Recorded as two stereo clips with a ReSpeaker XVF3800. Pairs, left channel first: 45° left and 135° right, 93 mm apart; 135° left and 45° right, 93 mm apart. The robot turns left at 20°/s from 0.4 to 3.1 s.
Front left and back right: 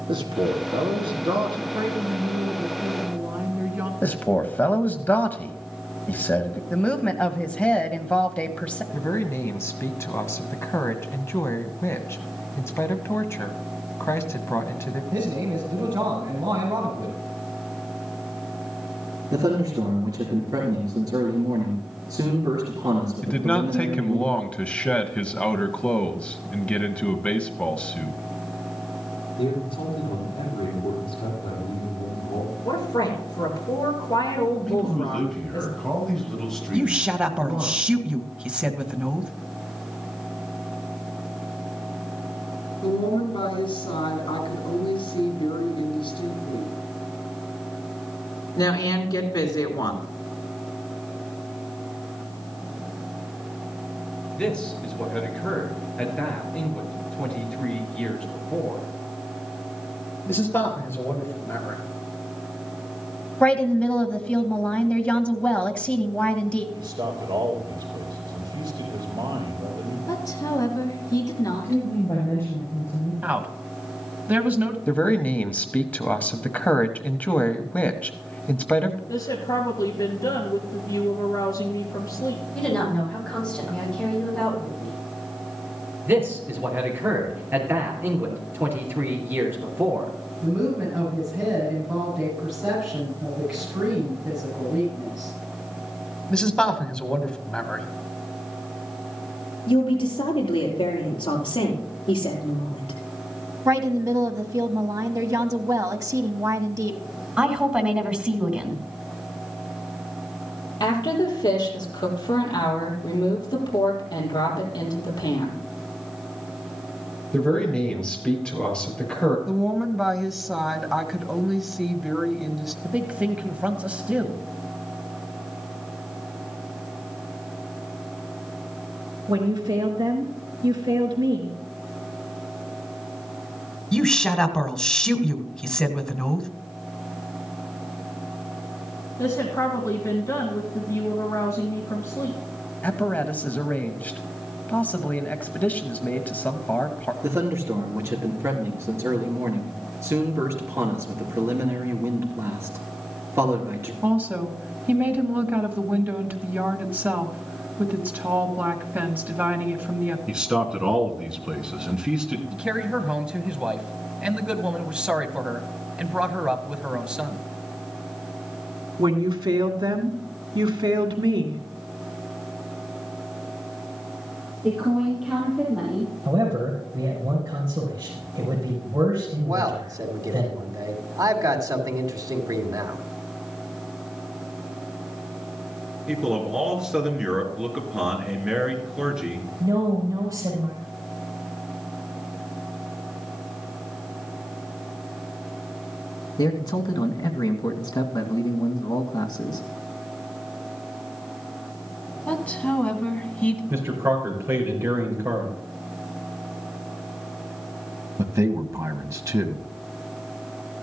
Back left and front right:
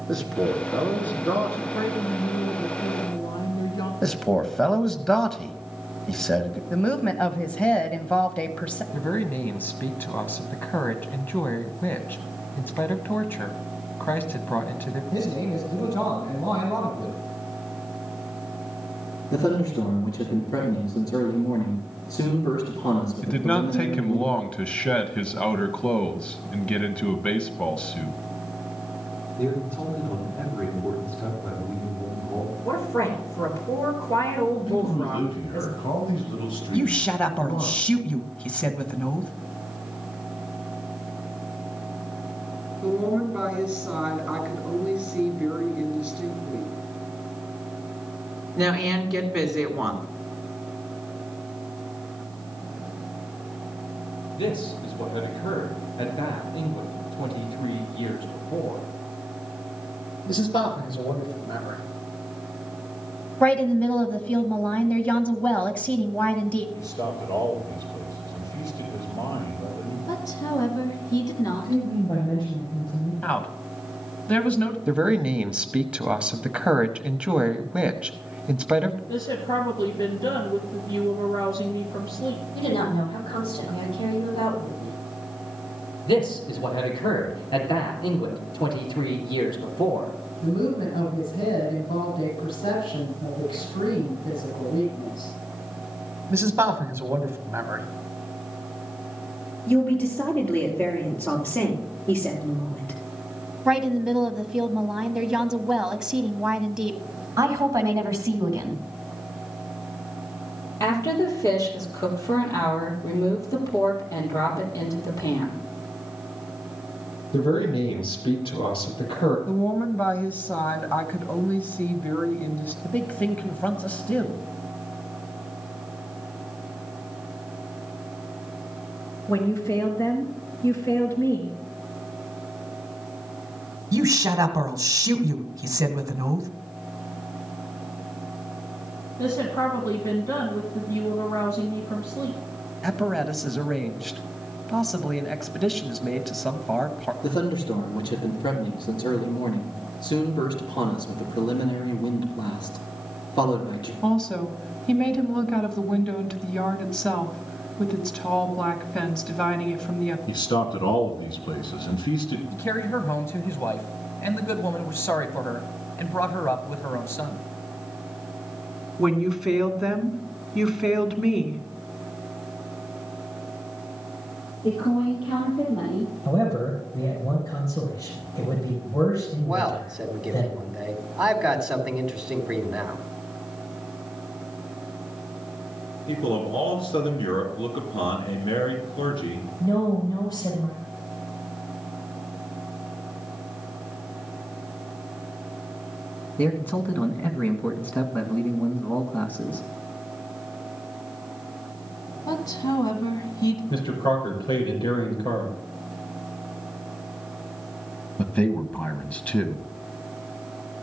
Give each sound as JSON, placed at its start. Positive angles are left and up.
{"t": 0.1, "sound": "a man speaking", "azimuth_deg": -140, "distance_m": 3.0}
{"t": 1.7, "sound": "a woman speaking", "azimuth_deg": -175, "distance_m": 2.0}
{"t": 4.0, "sound": "a man speaking", "azimuth_deg": 60, "distance_m": 0.9}
{"t": 6.7, "sound": "a woman speaking", "azimuth_deg": 90, "distance_m": 0.9}
{"t": 8.9, "sound": "a man speaking", "azimuth_deg": 85, "distance_m": 1.1}
{"t": 15.1, "sound": "a man speaking", "azimuth_deg": 165, "distance_m": 5.5}
{"t": 19.3, "sound": "a man speaking", "azimuth_deg": 180, "distance_m": 3.5}
{"t": 23.2, "sound": "a man speaking", "azimuth_deg": 85, "distance_m": 0.9}
{"t": 29.4, "sound": "a man speaking", "azimuth_deg": 60, "distance_m": 8.0}
{"t": 32.6, "sound": "a woman speaking", "azimuth_deg": 80, "distance_m": 4.0}
{"t": 34.7, "sound": "a man speaking", "azimuth_deg": 130, "distance_m": 5.5}
{"t": 36.7, "sound": "a woman speaking", "azimuth_deg": 180, "distance_m": 1.2}
{"t": 42.8, "sound": "a woman speaking", "azimuth_deg": 35, "distance_m": 4.0}
{"t": 48.6, "sound": "a woman speaking", "azimuth_deg": 40, "distance_m": 2.0}
{"t": 54.4, "sound": "a man speaking", "azimuth_deg": 125, "distance_m": 4.0}
{"t": 60.3, "sound": "a man speaking", "azimuth_deg": 110, "distance_m": 3.5}
{"t": 63.4, "sound": "a woman speaking", "azimuth_deg": 95, "distance_m": 1.2}
{"t": 66.7, "sound": "a man speaking", "azimuth_deg": -170, "distance_m": 4.5}
{"t": 70.1, "sound": "a woman speaking", "azimuth_deg": 90, "distance_m": 3.0}
{"t": 71.5, "sound": "a woman speaking", "azimuth_deg": 105, "distance_m": 5.0}
{"t": 73.2, "sound": "a woman speaking", "azimuth_deg": -175, "distance_m": 1.2}
{"t": 74.9, "sound": "a man speaking", "azimuth_deg": 10, "distance_m": 0.9}
{"t": 79.1, "sound": "a woman speaking", "azimuth_deg": 90, "distance_m": 3.5}
{"t": 82.5, "sound": "a woman speaking", "azimuth_deg": 125, "distance_m": 8.0}
{"t": 86.1, "sound": "a man speaking", "azimuth_deg": 160, "distance_m": 4.5}
{"t": 90.4, "sound": "a woman speaking", "azimuth_deg": 145, "distance_m": 8.0}
{"t": 96.3, "sound": "a man speaking", "azimuth_deg": -25, "distance_m": 1.3}
{"t": 99.7, "sound": "a woman speaking", "azimuth_deg": 65, "distance_m": 4.5}
{"t": 103.7, "sound": "a woman speaking", "azimuth_deg": -120, "distance_m": 1.1}
{"t": 107.4, "sound": "a woman speaking", "azimuth_deg": -75, "distance_m": 1.6}
{"t": 110.8, "sound": "a woman speaking", "azimuth_deg": 85, "distance_m": 4.5}
{"t": 117.3, "sound": "a man speaking", "azimuth_deg": 125, "distance_m": 5.0}
{"t": 119.5, "sound": "a woman speaking", "azimuth_deg": 140, "distance_m": 1.2}
{"t": 122.8, "sound": "a man speaking", "azimuth_deg": 175, "distance_m": 1.1}
{"t": 129.3, "sound": "a woman speaking", "azimuth_deg": -170, "distance_m": 4.0}
{"t": 133.9, "sound": "a woman speaking", "azimuth_deg": -35, "distance_m": 1.2}
{"t": 139.2, "sound": "a woman speaking", "azimuth_deg": 90, "distance_m": 2.0}
{"t": 142.8, "sound": "a man speaking", "azimuth_deg": 50, "distance_m": 1.0}
{"t": 147.2, "sound": "a man speaking", "azimuth_deg": 165, "distance_m": 3.0}
{"t": 154.0, "sound": "a woman speaking", "azimuth_deg": -155, "distance_m": 1.5}
{"t": 160.3, "sound": "a man speaking", "azimuth_deg": 145, "distance_m": 2.0}
{"t": 162.5, "sound": "a man speaking", "azimuth_deg": 155, "distance_m": 1.1}
{"t": 169.0, "sound": "a woman speaking", "azimuth_deg": -130, "distance_m": 1.8}
{"t": 174.6, "sound": "a woman speaking", "azimuth_deg": 140, "distance_m": 5.0}
{"t": 176.2, "sound": "a man speaking", "azimuth_deg": 170, "distance_m": 5.0}
{"t": 179.5, "sound": "a man speaking", "azimuth_deg": -120, "distance_m": 2.0}
{"t": 186.1, "sound": "a man speaking", "azimuth_deg": 145, "distance_m": 3.0}
{"t": 189.6, "sound": "a woman speaking", "azimuth_deg": 180, "distance_m": 5.5}
{"t": 196.4, "sound": "a man speaking", "azimuth_deg": 70, "distance_m": 1.9}
{"t": 202.3, "sound": "a woman speaking", "azimuth_deg": 115, "distance_m": 1.9}
{"t": 203.7, "sound": "a man speaking", "azimuth_deg": 165, "distance_m": 4.5}
{"t": 208.2, "sound": "a man speaking", "azimuth_deg": -160, "distance_m": 1.1}